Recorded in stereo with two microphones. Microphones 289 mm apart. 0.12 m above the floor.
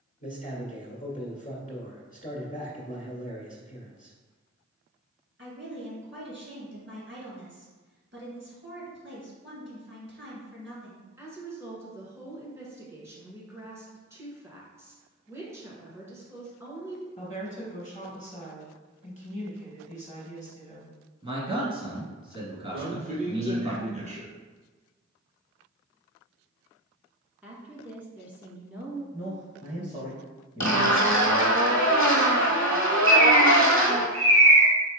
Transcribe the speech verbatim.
Miss Abigail, opening the front door, started back at my hilarious appearance. I really am quite ashamed of my idleness, but in this horrid place one can find time for nothing. As a result of the whole investigation, we grasped two facts, which, however, disclosed only Alberto Beauchamp aside and communicated these ideas to him. My godson, said Lukashka, meaning Babushka. After this, there seemed no... No, I am sorry.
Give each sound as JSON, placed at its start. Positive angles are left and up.
{"t": 0.2, "sound": "a man speaking", "side_deg": 30, "distance_m": 1.5}
{"t": 5.4, "sound": "a woman speaking", "side_deg": -40, "distance_m": 1.8}
{"t": 11.2, "sound": "a woman speaking", "side_deg": -10, "distance_m": 1.1}
{"t": 17.2, "sound": "a woman speaking", "side_deg": 25, "distance_m": 1.9}
{"t": 21.2, "sound": "a man speaking", "side_deg": -15, "distance_m": 1.5}
{"t": 22.7, "sound": "a man speaking", "side_deg": -25, "distance_m": 1.2}
{"t": 27.4, "sound": "a woman speaking", "side_deg": -5, "distance_m": 1.1}
{"t": 29.1, "sound": "a man speaking", "side_deg": -15, "distance_m": 1.5}
{"t": 30.6, "sound": "a zipper", "side_deg": 75, "distance_m": 1.0}
{"t": 33.1, "sound": "a bird", "side_deg": -55, "distance_m": 1.5}